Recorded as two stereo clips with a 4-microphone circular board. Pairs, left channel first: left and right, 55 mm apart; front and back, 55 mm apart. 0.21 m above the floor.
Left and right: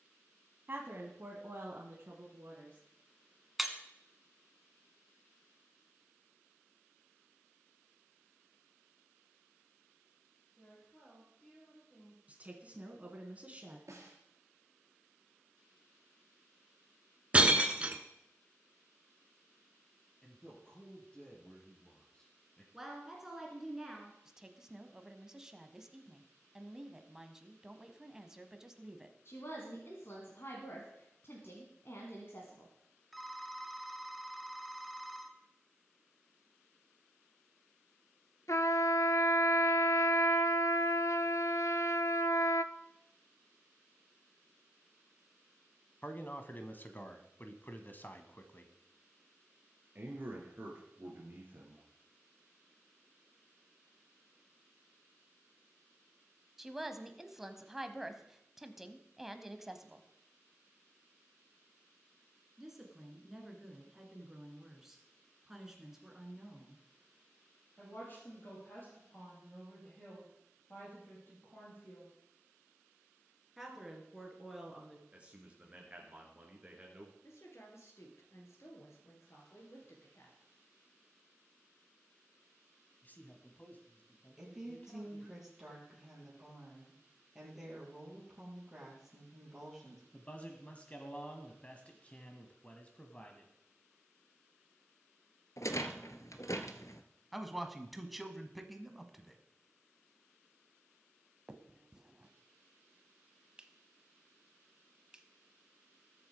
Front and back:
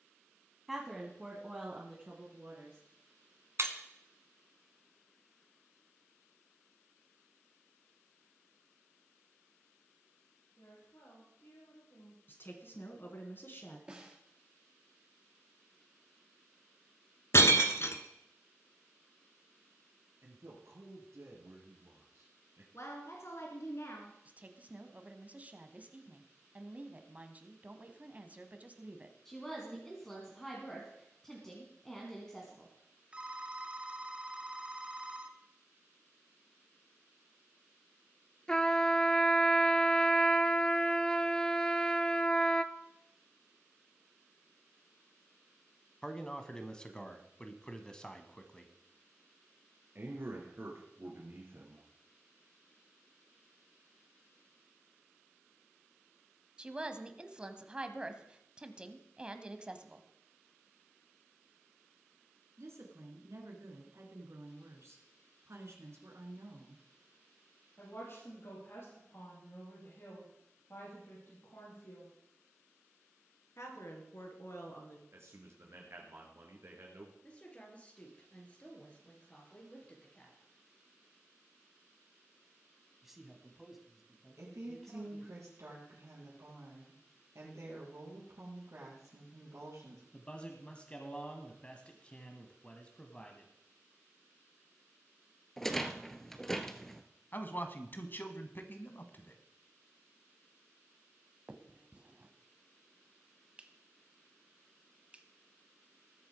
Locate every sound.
0.7 s a woman speaking: 95° right, 1.3 m; by 2.8 s 140° right, 2 m
3.6 s breaking glass: 175° right, 1.3 m
10.6 s a woman speaking: 20° left, 7.5 m
12.3 s a woman speaking: 35° right, 2.5 m
13.9 s a snare drum: 115° right, 3.5 m
17.3 s breaking glass: 25° right, 1.1 m
20.2 s a man speaking: 160° left, 5.5 m
22.7 s a woman speaking: 10° right, 2.0 m
24.2 s a woman speaking: 160° right, 1.1 m
29.2 s a woman speaking: 80° left, 2.0 m
33.1 s a phone ringing: straight behind, 0.8 m
38.5 s a trumpet: 75° left, 0.5 m
46.0 s a man speaking: 65° left, 1.2 m
50.0 s a man speaking: 140° right, 3 m
56.6 s a woman speaking: 165° right, 1.0 m
62.6 s a woman speaking: 170° right, 3 m
67.8 s a woman speaking: 40° left, 7.5 m
73.6 s a woman speaking: 5° right, 3.5 m
75.1 s a man speaking: 155° right, 3 m
77.2 s a woman speaking: 65° left, 4 m
83.0 s a man speaking: 95° left, 1.5 m
84.4 s a woman speaking: 170° right, 6 m
90.1 s a man speaking: 50° left, 1.3 m
95.6 s a rattle: 85° left, 1.0 m
97.3 s a man speaking: straight ahead, 1.3 m
101.5 s a finger snap: 145° right, 1.0 m